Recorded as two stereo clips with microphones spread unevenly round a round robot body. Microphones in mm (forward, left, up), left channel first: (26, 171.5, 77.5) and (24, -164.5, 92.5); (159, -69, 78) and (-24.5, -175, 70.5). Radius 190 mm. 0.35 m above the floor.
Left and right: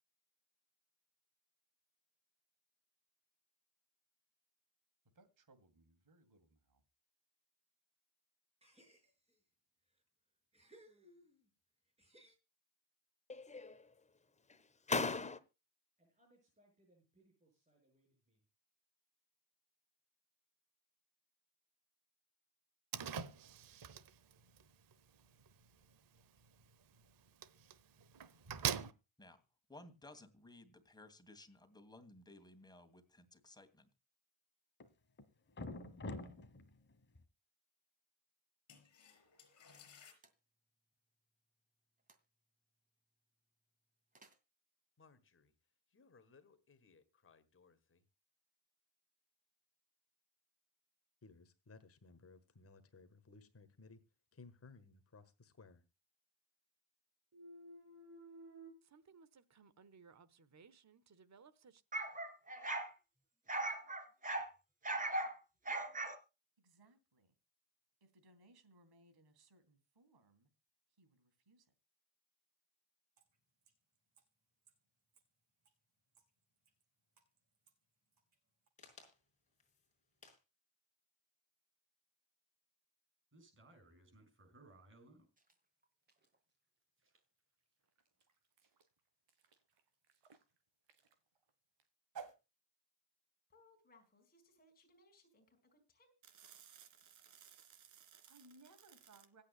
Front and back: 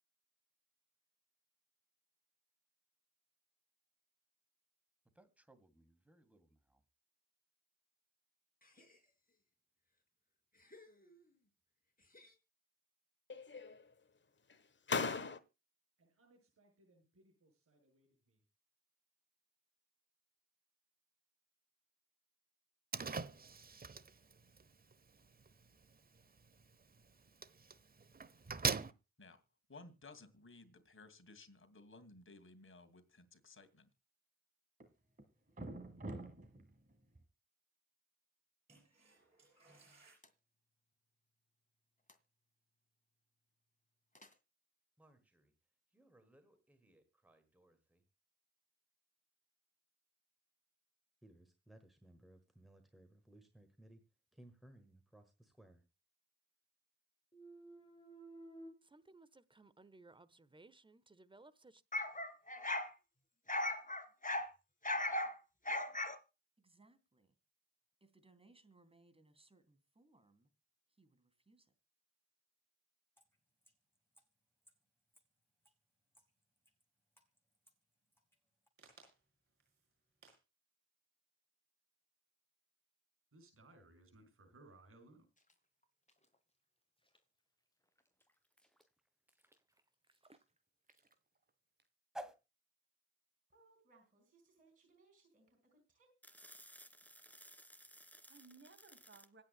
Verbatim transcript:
But that troubled me very little now. Two. An unexpected and pitiful sight awaited me. Now, one doesn't read the Paris edition of the London Daily Mail with tense excitement. Marjorie, you're a little idiot, cried Dorothy. Peters, Lettish member of the Military Revolutionary Committee, came hurrying across the square. Something must have come under your observation to develop such... Exactly. If the donation were made in a certain form, he would refuse it. This diary is meant for her eye alone. Raffles used to say that she diminishes income a good ten. I never thought Ra-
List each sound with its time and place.
5.0 s a man speaking: 65° right, 2.5 m
8.6 s a gasp: 20° right, 5.5 m
13.3 s a door slam: 25° left, 1.2 m
16.0 s a man speaking: 160° right, 6 m
22.9 s a door slam: 105° right, 1.0 m
29.2 s a man speaking: 10° left, 2.5 m
34.8 s a thud: 150° left, 1.4 m
38.7 s a toilet flushing: 140° left, 5 m
40.2 s a drawer: 25° right, 2 m
45.0 s a man speaking: 130° left, 1.9 m
51.2 s a man speaking: 120° left, 1.5 m
57.3 s a clunk: 40° right, 6.5 m
58.8 s a woman speaking: 95° right, 1.2 m
61.9 s a dog barking: 25° right, 2.5 m
66.6 s a woman speaking: 85° right, 3 m
73.2 s dripping: 50° right, 9 m
78.8 s a crack: 160° left, 5.5 m
83.3 s a man speaking: 145° right, 5 m
85.4 s footsteps: 25° right, 5 m; by 91.9 s 110° right, 3.5 m
92.2 s a whoosh: 65° right, 2.5 m
93.5 s a woman speaking: 155° left, 4.5 m
96.2 s frying: 55° right, 2 m
98.3 s a woman speaking: 130° right, 2.5 m